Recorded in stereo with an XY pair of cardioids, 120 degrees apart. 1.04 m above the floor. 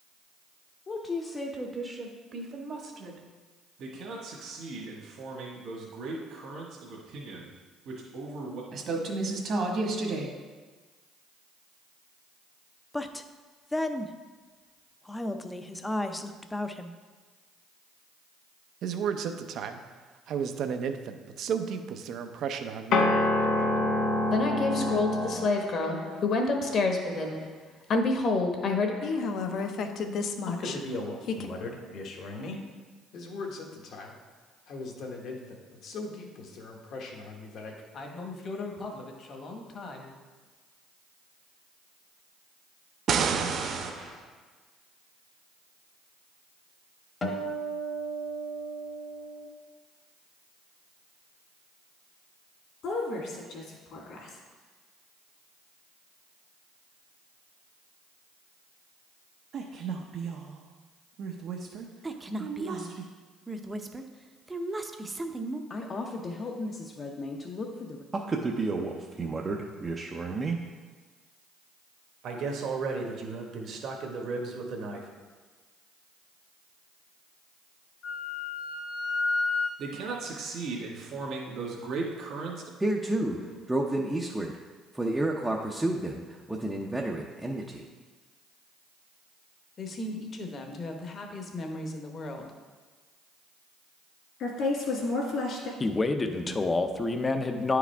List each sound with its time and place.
0.9 s a woman speaking: 40° left, 0.8 m; by 3.3 s 60° right, 1.7 m
3.8 s a man speaking: 60° right, 1.5 m
8.7 s a woman speaking: 50° right, 1.3 m
12.9 s a woman speaking: 10° left, 0.5 m
18.8 s a man speaking: 60° right, 0.6 m
22.9 s a piano: 65° left, 1.9 m
24.3 s a woman speaking: 50° left, 1.2 m
29.0 s a woman speaking: 60° left, 0.7 m
30.5 s a man speaking: 60° left, 1.2 m
33.1 s a man speaking: 65° left, 1.3 m
37.9 s a man speaking: 45° left, 1.2 m
43.1 s an explosion: 50° right, 0.5 m
47.2 s a guitar: 35° left, 1.0 m
52.8 s a woman speaking: 65° left, 2 m
59.5 s a woman speaking: 55° right, 0.7 m
62.0 s a woman speaking: 15° right, 0.6 m
65.7 s a woman speaking: 40° left, 0.7 m
68.1 s a man speaking: 25° right, 0.5 m
72.2 s a man speaking: 60° right, 1.3 m
78.0 s a flute: 60° left, 1.0 m
79.8 s a man speaking: 55° right, 1.6 m
82.8 s a man speaking: 5° right, 0.5 m
89.8 s a woman speaking: 40° left, 1.0 m
94.4 s a woman speaking: 65° left, 2 m
95.8 s a man speaking: 25° left, 0.6 m